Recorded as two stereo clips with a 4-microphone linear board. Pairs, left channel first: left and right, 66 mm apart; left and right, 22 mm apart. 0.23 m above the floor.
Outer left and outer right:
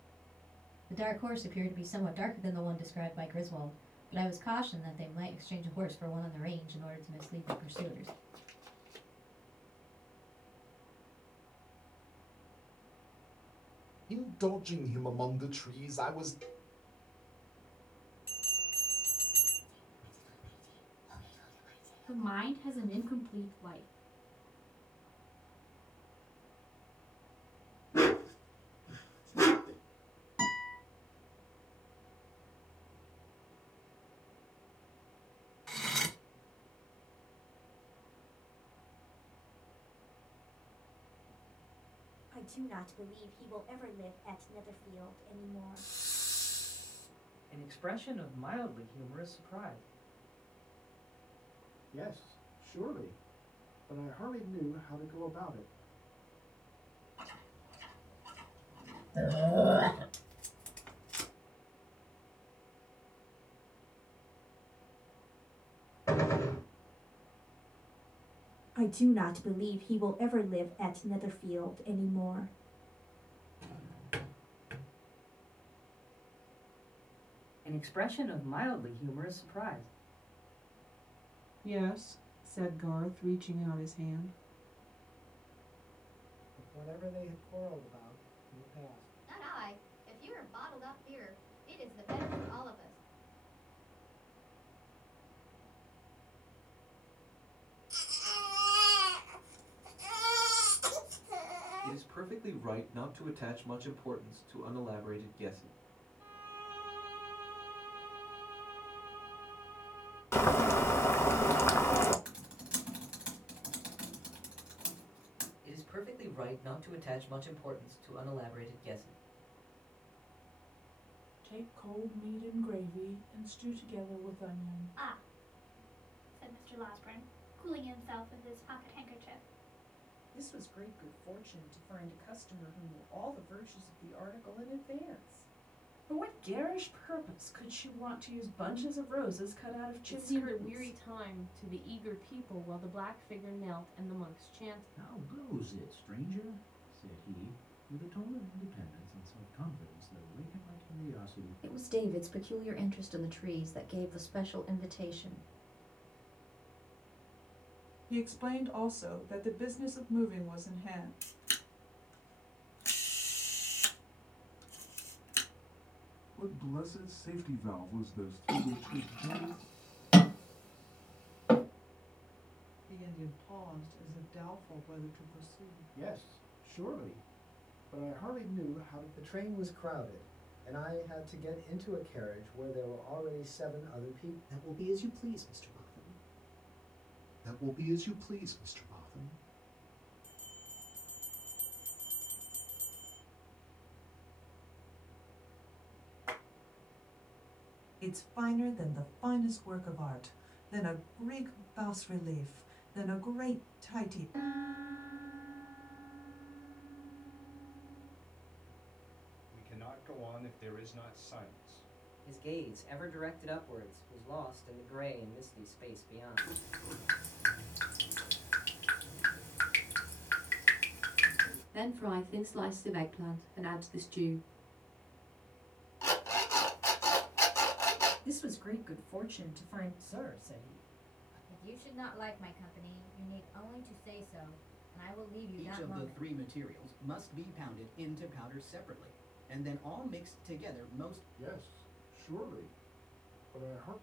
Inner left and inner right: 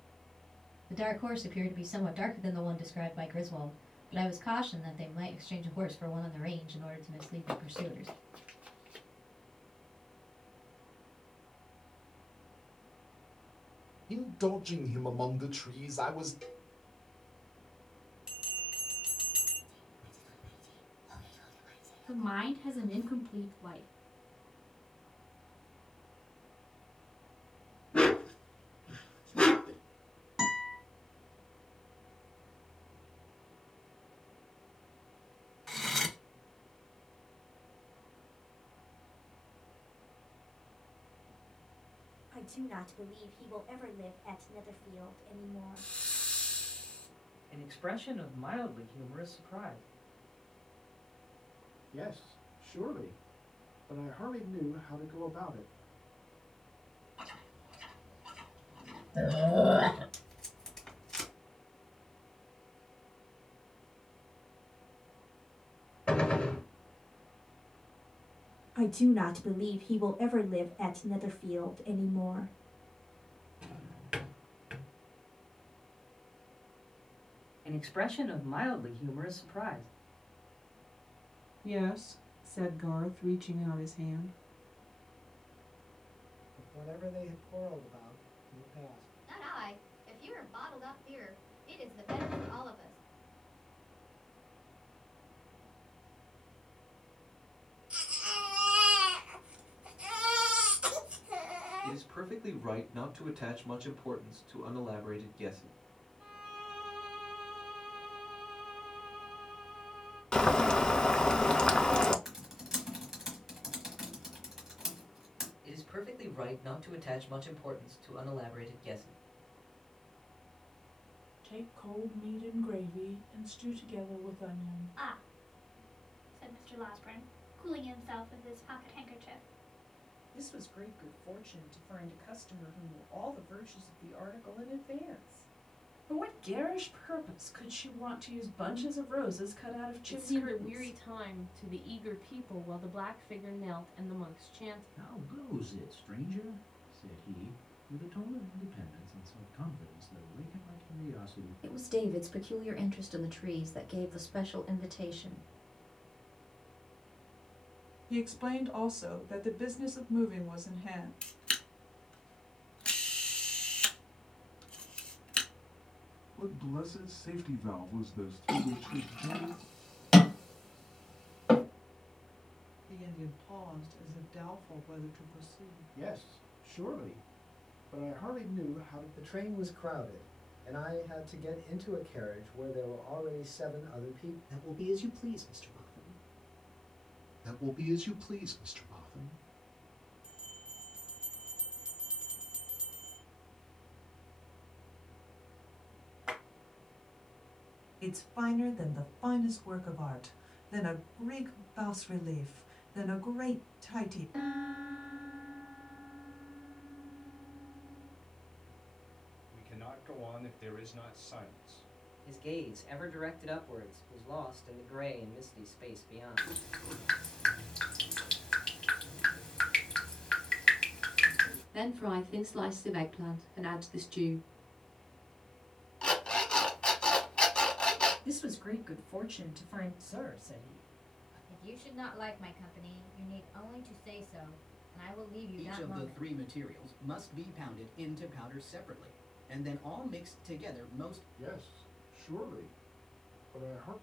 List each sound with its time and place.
0.9 s a woman speaking: 40° right (ahead or behind), 1.7 m
7.2 s running footsteps: 55° right (ahead or behind), 1.3 m; by 9.1 s 65° right (ahead or behind), 0.9 m
14.1 s a man speaking: 10° left (ahead or behind), 1.1 m
16.4 s a cowbell: 20° left (ahead or behind), 0.8 m
18.3 s a bell: 35° right (ahead or behind), 1.8 m
19.7 s whispering: 20° left (ahead or behind), 1.5 m
22.1 s a woman speaking: 20° left (ahead or behind), 1.9 m
27.9 s a dog barking: 45° left (ahead or behind), 0.7 m
30.4 s a guitar: 20° right (ahead or behind), 1.9 m
35.7 s cutlery clinking: 5° left (ahead or behind), 0.6 m
42.3 s a woman speaking: 10° left (ahead or behind), 0.9 m
45.8 s a hiss: 65° left (ahead or behind), 0.8 m
47.5 s a man speaking: 10° left (ahead or behind), 1.4 m
51.9 s a man speaking: 30° left (ahead or behind), 1.2 m
57.2 s chewing: 45° right (ahead or behind), 1.6 m
60.1 s tape being pulled: 15° left (ahead or behind), 1.9 m
66.1 s a gunshot: 55° left (ahead or behind), 0.9 m
68.8 s a woman speaking: 5° left (ahead or behind), 1.1 m
73.6 s a drawer: 35° right (ahead or behind), 0.8 m
77.7 s a man speaking: 35° left (ahead or behind), 1.1 m
81.6 s a woman speaking: 10° right (ahead or behind), 1.0 m
86.6 s a man speaking: 25° left (ahead or behind), 1.7 m
89.3 s a woman speaking: 10° left (ahead or behind), 1.8 m
92.1 s a gunshot: 35° right (ahead or behind), 1.7 m
97.9 s a baby crying: 55° right (ahead or behind), 1.1 m
101.8 s a man speaking: 30° right (ahead or behind), 1.7 m
106.2 s a violin: 25° right (ahead or behind), 1.2 m
110.3 s boiling: 45° left (ahead or behind), 0.5 m
112.2 s typing on a keyboard: 15° right (ahead or behind), 1.1 m
115.6 s a man speaking: 30° right (ahead or behind), 1.9 m
121.4 s a woman speaking: 25° right (ahead or behind), 1.4 m
125.0 s a woman speaking: 30° right (ahead or behind), 1.7 m
130.3 s a woman speaking: 25° left (ahead or behind), 1.0 m
136.1 s a woman speaking: 20° right (ahead or behind), 1.5 m
140.1 s a woman speaking: 15° right (ahead or behind), 1.0 m
145.0 s a man speaking: 30° left (ahead or behind), 1.8 m
151.6 s a woman speaking: 15° right (ahead or behind), 1.6 m
158.1 s a woman speaking: 30° right (ahead or behind), 1.2 m
161.2 s a camera shutter: 40° left (ahead or behind), 0.6 m
166.4 s a man speaking: 40° left (ahead or behind), 1.3 m
168.5 s a clink: 20° left (ahead or behind), 0.8 m
172.9 s a woman speaking: 25° left (ahead or behind), 1.6 m
175.9 s a man speaking: 20° left (ahead or behind), 1.9 m
179.2 s a man speaking: 5° left (ahead or behind), 1.2 m
184.5 s a man speaking: 35° right (ahead or behind), 1.6 m
187.4 s a man speaking: 45° right (ahead or behind), 1.2 m
190.2 s a bell: 35° right (ahead or behind), 1.4 m
196.3 s a clap: 40° right (ahead or behind), 1.6 m
198.0 s a woman speaking: 5° left (ahead or behind), 1.9 m
204.3 s a piano: 45° right (ahead or behind), 0.9 m
209.5 s a man speaking: 15° left (ahead or behind), 1.1 m
212.2 s a man speaking: 35° left (ahead or behind), 1.1 m
216.4 s dripping: 35° left (ahead or behind), 0.8 m
221.7 s a woman speaking: 30° right (ahead or behind), 1.5 m
226.0 s an alarm clock: 45° left (ahead or behind), 0.8 m
228.2 s a woman speaking: 35° right (ahead or behind), 2.0 m
230.0 s a man speaking: 25° right (ahead or behind), 1.2 m
231.5 s a woman speaking: 35° left (ahead or behind), 1.4 m
235.6 s a man speaking: 20° right (ahead or behind), 1.4 m
241.4 s a man speaking: 35° right (ahead or behind), 1.4 m